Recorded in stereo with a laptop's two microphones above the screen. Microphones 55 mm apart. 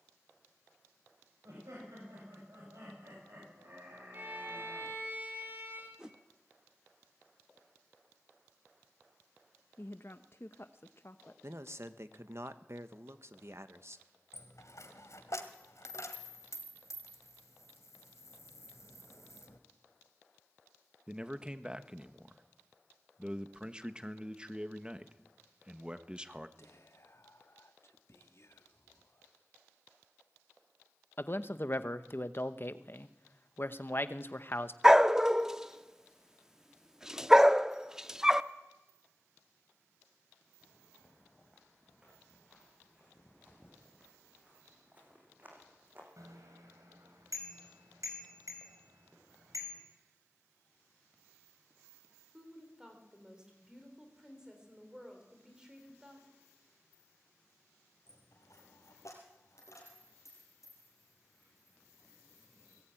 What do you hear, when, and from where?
1.4 s laughter: 75° right (ahead or behind), 7 m
4.1 s a violin: 35° right (ahead or behind), 4 m
6.0 s a whoosh: 15° right (ahead or behind), 0.7 m
9.8 s a woman speaking: 45° left (ahead or behind), 0.6 m
11.4 s a man speaking: 55° right (ahead or behind), 1.2 m
14.3 s a dropped coin: 65° left (ahead or behind), 2 m
21.1 s a man speaking: 15° right (ahead or behind), 1.4 m
26.6 s whispering: 55° left (ahead or behind), 1.7 m
31.2 s a man speaking: 40° left (ahead or behind), 0.8 m
34.8 s a dog barking: 10° right (ahead or behind), 0.6 m
40.6 s footsteps: 5° right (ahead or behind), 6 m; by 46.1 s 35° right (ahead or behind), 4.5 m
46.2 s a bicycle bell: 85° right, 4 m
52.3 s a woman speaking: 15° right (ahead or behind), 3.5 m
58.1 s a dropped coin: 65° left (ahead or behind), 6 m